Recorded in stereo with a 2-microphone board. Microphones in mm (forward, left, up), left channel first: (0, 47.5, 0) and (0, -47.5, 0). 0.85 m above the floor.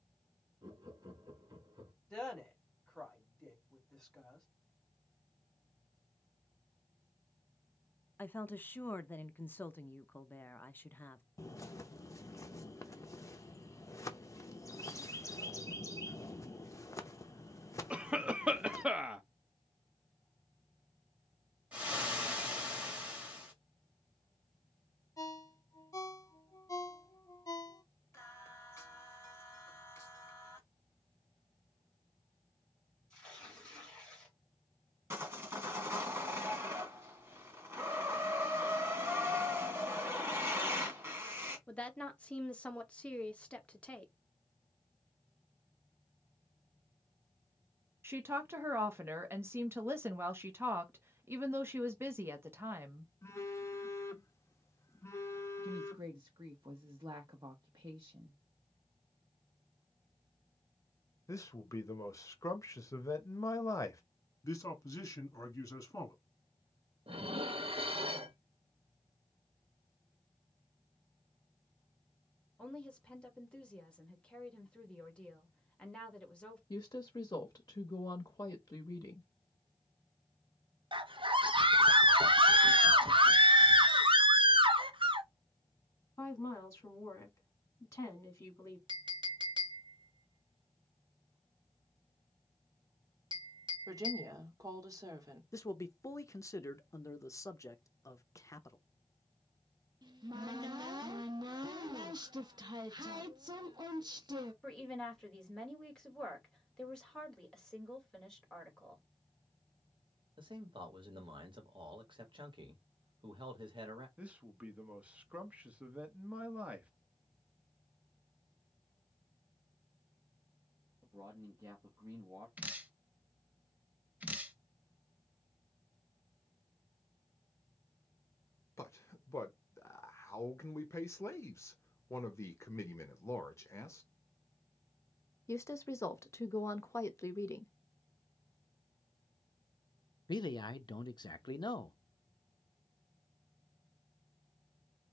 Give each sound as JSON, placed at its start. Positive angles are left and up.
{"t": 0.6, "sound": "laughter", "side_deg": -35, "distance_m": 1.3}
{"t": 2.1, "sound": "a woman speaking", "side_deg": 10, "distance_m": 2.5}
{"t": 8.2, "sound": "a woman speaking", "side_deg": 20, "distance_m": 0.5}
{"t": 11.4, "sound": "a bird", "side_deg": 35, "distance_m": 0.6}
{"t": 17.9, "sound": "a cough", "side_deg": -10, "distance_m": 0.6}
{"t": 21.7, "sound": "frying", "side_deg": -15, "distance_m": 1.7}
{"t": 25.2, "sound": "a ringtone", "side_deg": 35, "distance_m": 0.6}
{"t": 28.1, "sound": "singing", "side_deg": 30, "distance_m": 1.3}
{"t": 33.1, "sound": "tearing paper", "side_deg": 10, "distance_m": 2.5}
{"t": 35.1, "sound": "sawing", "side_deg": -25, "distance_m": 2.5}
{"t": 41.7, "sound": "a woman speaking", "side_deg": 15, "distance_m": 0.9}
{"t": 48.0, "sound": "a woman speaking", "side_deg": -25, "distance_m": 0.8}
{"t": 53.2, "sound": "a phone buzzing", "side_deg": 30, "distance_m": 0.8}
{"t": 55.6, "sound": "a woman speaking", "side_deg": -45, "distance_m": 0.8}
{"t": 61.3, "sound": "a man speaking", "side_deg": 35, "distance_m": 0.9}
{"t": 64.4, "sound": "a man speaking", "side_deg": 30, "distance_m": 1.6}
{"t": 67.1, "sound": "dishes clattering", "side_deg": -75, "distance_m": 0.8}
{"t": 72.6, "sound": "a woman speaking", "side_deg": 10, "distance_m": 1.6}
{"t": 76.7, "sound": "a woman speaking", "side_deg": 35, "distance_m": 0.7}
{"t": 80.9, "sound": "a scream", "side_deg": -60, "distance_m": 0.8}
{"t": 86.2, "sound": "a woman speaking", "side_deg": 25, "distance_m": 1.8}
{"t": 88.9, "sound": "a clink", "side_deg": -55, "distance_m": 1.1}
{"t": 93.9, "sound": "a woman speaking", "side_deg": -40, "distance_m": 1.4}
{"t": 95.5, "sound": "a man speaking", "side_deg": 35, "distance_m": 0.6}
{"t": 100.0, "sound": "a cupboard door", "side_deg": -45, "distance_m": 0.8}
{"t": 104.6, "sound": "a woman speaking", "side_deg": 5, "distance_m": 2.5}
{"t": 110.4, "sound": "a man speaking", "side_deg": -60, "distance_m": 1.4}
{"t": 114.2, "sound": "a man speaking", "side_deg": -15, "distance_m": 1.2}
{"t": 121.0, "sound": "a man speaking", "side_deg": -30, "distance_m": 1.2}
{"t": 122.6, "sound": "dripping", "side_deg": -15, "distance_m": 0.7}
{"t": 128.8, "sound": "a man speaking", "side_deg": 30, "distance_m": 0.8}
{"t": 135.5, "sound": "a woman speaking", "side_deg": 30, "distance_m": 0.6}
{"t": 140.3, "sound": "a man speaking", "side_deg": 50, "distance_m": 0.5}